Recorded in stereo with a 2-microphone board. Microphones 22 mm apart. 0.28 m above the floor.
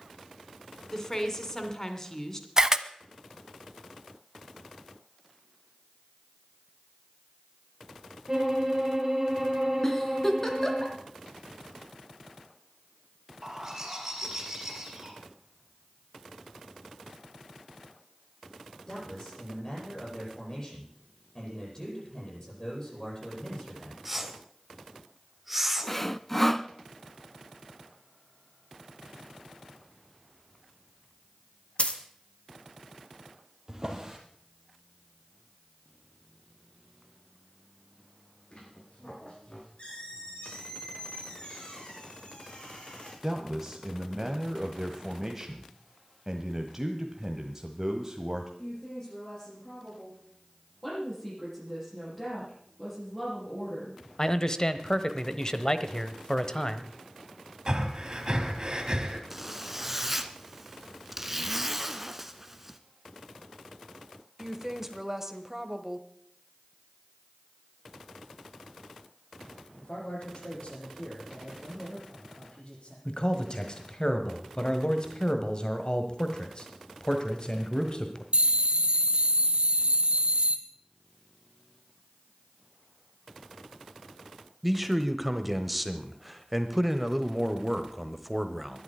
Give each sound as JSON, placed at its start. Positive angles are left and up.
{"t": 0.9, "sound": "a woman speaking", "side_deg": 20, "distance_m": 2.5}
{"t": 2.6, "sound": "a camera shutter", "side_deg": -30, "distance_m": 0.8}
{"t": 8.3, "sound": "a violin", "side_deg": -20, "distance_m": 5.5}
{"t": 9.8, "sound": "a giggle", "side_deg": 20, "distance_m": 2.5}
{"t": 13.4, "sound": "a bird", "side_deg": -20, "distance_m": 4.0}
{"t": 18.9, "sound": "a man speaking", "side_deg": 25, "distance_m": 10.0}
{"t": 24.1, "sound": "a whoosh", "side_deg": -15, "distance_m": 1.4}
{"t": 25.9, "sound": "sawing", "side_deg": 10, "distance_m": 0.5}
{"t": 31.8, "sound": "a dropped coin", "side_deg": 70, "distance_m": 1.3}
{"t": 33.7, "sound": "a drawer", "side_deg": -25, "distance_m": 3.0}
{"t": 38.5, "sound": "a squeak", "side_deg": 55, "distance_m": 4.5}
{"t": 43.2, "sound": "a man speaking", "side_deg": -25, "distance_m": 1.4}
{"t": 48.6, "sound": "a woman speaking", "side_deg": 30, "distance_m": 6.0}
{"t": 50.8, "sound": "a woman speaking", "side_deg": 5, "distance_m": 8.0}
{"t": 54.2, "sound": "a man speaking", "side_deg": 25, "distance_m": 1.0}
{"t": 57.7, "sound": "breathing", "side_deg": -35, "distance_m": 2.5}
{"t": 59.3, "sound": "a zipper", "side_deg": -15, "distance_m": 1.0}
{"t": 64.4, "sound": "a woman speaking", "side_deg": -20, "distance_m": 1.6}
{"t": 69.7, "sound": "a man speaking", "side_deg": 55, "distance_m": 9.5}
{"t": 73.0, "sound": "a man speaking", "side_deg": 35, "distance_m": 1.5}
{"t": 78.3, "sound": "a bell", "side_deg": -60, "distance_m": 1.4}
{"t": 84.6, "sound": "a man speaking", "side_deg": -10, "distance_m": 1.0}